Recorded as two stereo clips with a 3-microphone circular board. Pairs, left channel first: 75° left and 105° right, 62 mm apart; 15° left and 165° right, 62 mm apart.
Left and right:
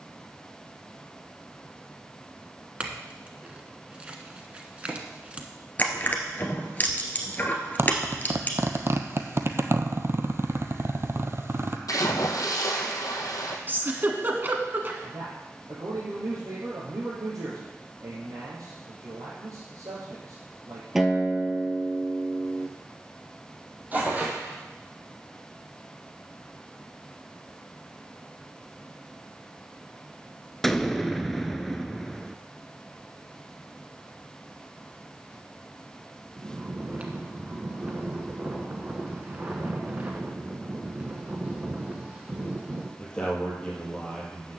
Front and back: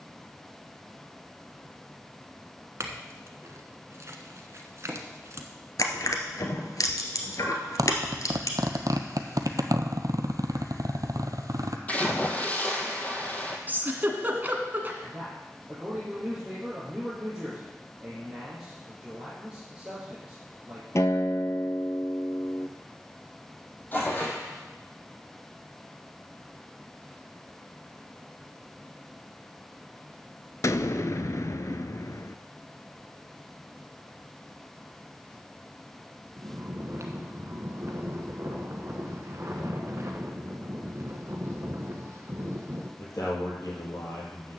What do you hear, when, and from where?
2.8 s a clink: 170° right, 1.2 m
5.8 s crushing: 15° left, 1.4 m
7.8 s a zipper: 150° right, 0.9 m
11.9 s a splash: 80° left, 1.5 m
13.7 s a giggle: 130° right, 1.3 m
15.0 s a man speaking: 90° right, 3 m
20.9 s a guitar: 25° right, 1.2 m
23.9 s tearing paper: 45° right, 3 m
30.6 s an explosion: 10° right, 0.6 m
36.4 s snoring: 160° right, 1.3 m
43.0 s a man speaking: straight ahead, 4 m